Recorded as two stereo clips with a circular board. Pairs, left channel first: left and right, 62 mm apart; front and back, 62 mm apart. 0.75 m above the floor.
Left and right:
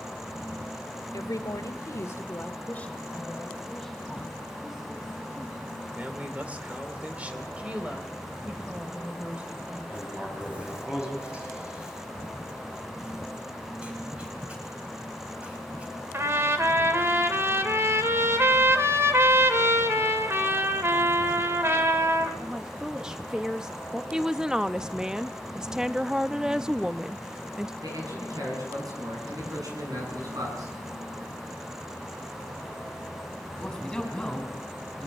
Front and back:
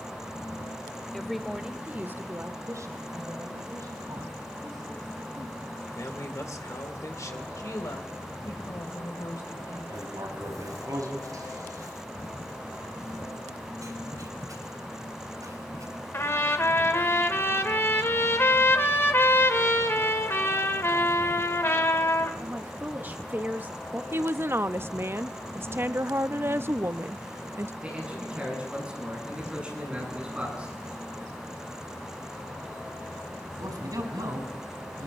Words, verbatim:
Every morning he used to go out fishing. Family does go fishing. Gila. He was an honest man, as tender-hearted as a woman. And they entered the carriage once more, and approaching the Matthews box. What we don't know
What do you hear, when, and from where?
1.1 s a woman speaking: 85° left, 2 m; by 5.7 s 175° right, 6 m
6.0 s a man speaking: 25° right, 2.5 m
7.6 s a woman speaking: 20° right, 3 m
9.9 s writing: 160° right, 4.5 m
16.1 s a trumpet: 45° right, 1.8 m
22.4 s a woman speaking: 160° right, 0.9 m
24.1 s a woman speaking: 165° right, 0.5 m
27.8 s a man speaking: 105° right, 9.5 m
33.6 s a man speaking: 170° left, 6 m